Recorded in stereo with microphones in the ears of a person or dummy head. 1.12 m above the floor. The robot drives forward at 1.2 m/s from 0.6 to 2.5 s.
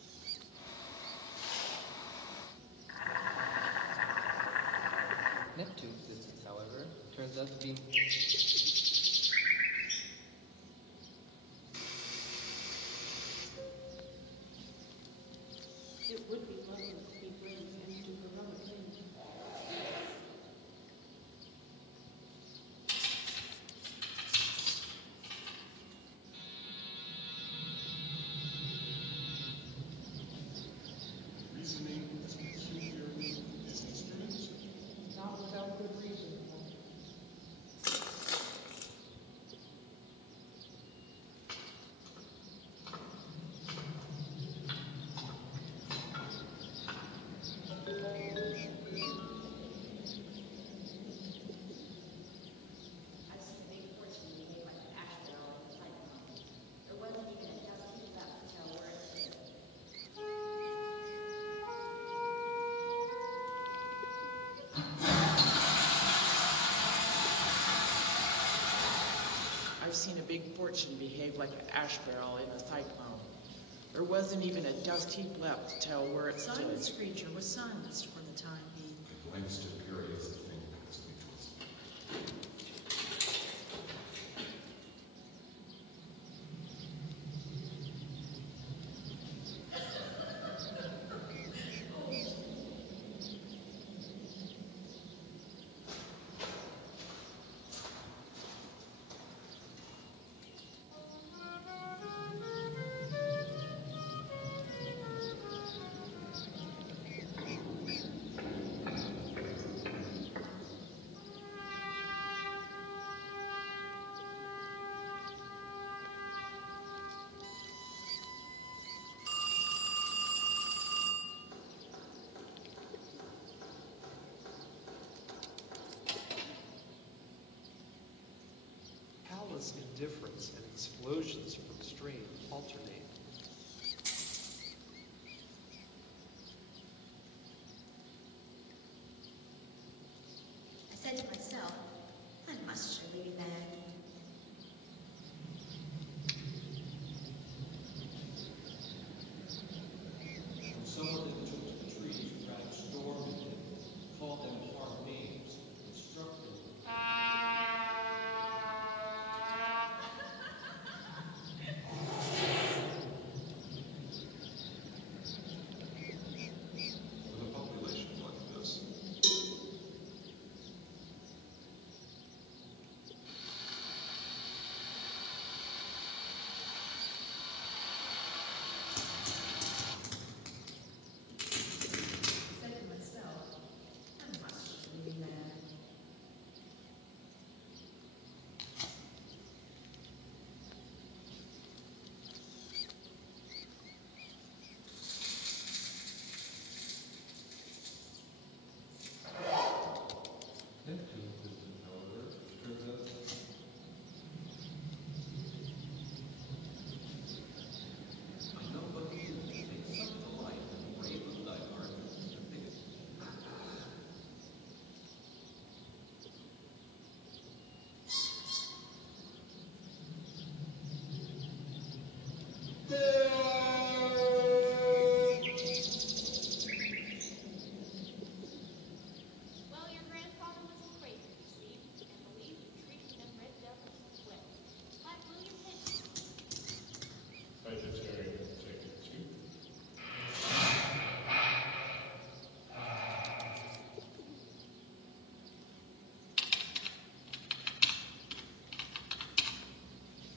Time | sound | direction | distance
1.4 | a rattle | 75° left (ahead or behind) | 0.5 m
2.9 | boiling | 70° left (ahead or behind) | 0.5 m
5.5 | a man speaking | 30° right (ahead or behind) | 0.6 m
7.9 | a bird | 35° right (ahead or behind) | 1.2 m
11.7 | a buzzer | 30° right (ahead or behind) | 0.7 m
13.6 | a piano | 25° right (ahead or behind) | 1.5 m
16.1 | a woman speaking | 35° right (ahead or behind) | 0.8 m
19.1 | a zipper | 20° right (ahead or behind) | 1.2 m
22.9 | typing on a keyboard | 15° right (ahead or behind) | 4 m
24.6 | a camera shutter | 25° right (ahead or behind) | 0.7 m
26.3 | a buzzer | 55° right (ahead or behind) | 2.5 m
31.4 | a man speaking | 60° right (ahead or behind) | 1.9 m
35.1 | a woman speaking | 10° right (ahead or behind) | 0.8 m
37.8 | crushing | 20° left (ahead or behind) | 0.6 m
41.5 | chopping | 5° right (ahead or behind) | 2.5 m
47.7 | a ringtone | 30° left (ahead or behind) | 0.8 m
53.3 | a woman speaking | 70° right (ahead or behind) | 1.5 m
60.2 | a flute | 5° right (ahead or behind) | 1.0 m
64.7 | a toilet flushing | 30° left (ahead or behind) | 2 m
69.8 | a woman speaking | 70° right (ahead or behind) | 0.6 m
76.4 | a woman speaking | 70° right (ahead or behind) | 0.9 m
79.0 | a man speaking | 25° left (ahead or behind) | 3 m
81.6 | keys jangling | 15° right (ahead or behind) | 2 m
83.7 | a whoosh | 40° right (ahead or behind) | 1.4 m
89.7 | a giggle | 50° right (ahead or behind) | 3 m
95.9 | footsteps | 10° left (ahead or behind) | 2.5 m
100.9 | a flute | 70° left (ahead or behind) | 0.6 m
107.4 | footsteps | centre (ahead or behind) | 4 m
111.2 | a trumpet | centre (ahead or behind) | 3.5 m
117.4 | a violin | 45° right (ahead or behind) | 0.7 m
119.2 | a phone ringing | 50° right (ahead or behind) | 0.7 m
121.5 | dripping | 70° right (ahead or behind) | 3 m
126.1 | a drawer | 50° right (ahead or behind) | 1.2 m
129.2 | a man speaking | centre (ahead or behind) | 0.8 m
134.1 | a dropped coin | 55° right (ahead or behind) | 2.5 m
140.9 | a woman speaking | 80° right | 1.6 m
146.3 | a finger snap | 40° right (ahead or behind) | 0.6 m
150.7 | a man speaking | 25° left (ahead or behind) | 3.5 m
156.8 | a trumpet | 30° right (ahead or behind) | 1.0 m
160.0 | laughter | 45° right (ahead or behind) | 1.5 m
161.8 | a zipper | 60° right (ahead or behind) | 2.5 m
167.3 | a man speaking | 35° right (ahead or behind) | 1.5 m
169.2 | a cowbell | 75° right (ahead or behind) | 3 m
173.2 | sawing | 5° right (ahead or behind) | 0.8 m
179.0 | tearing paper | 5° right (ahead or behind) | 1.6 m
182.4 | a woman speaking | 15° right (ahead or behind) | 3 m
188.6 | tearing paper | 15° left (ahead or behind) | 0.8 m
194.9 | crumpling | 5° left (ahead or behind) | 3.5 m
199.2 | a zipper | 40° right (ahead or behind) | 1.9 m
200.8 | a man speaking | 10° left (ahead or behind) | 2.5 m
203.1 | tearing paper | 20° right (ahead or behind) | 1.7 m
208.6 | a man speaking | 10° left (ahead or behind) | 3 m
213.2 | throat clearing | 30° right (ahead or behind) | 3 m
218.1 | a bird | 50° right (ahead or behind) | 1.7 m
222.9 | a shout | 25° left (ahead or behind) | 3 m
225.4 | a bird | 60° right (ahead or behind) | 0.9 m
229.7 | a woman speaking | centre (ahead or behind) | 1.2 m
235.9 | tearing paper | 60° right (ahead or behind) | 1.2 m
237.6 | tearing paper | centre (ahead or behind) | 4 m
240.0 | breathing | 20° right (ahead or behind) | 2.5 m
246.4 | typing on a keyboard | centre (ahead or behind) | 0.9 m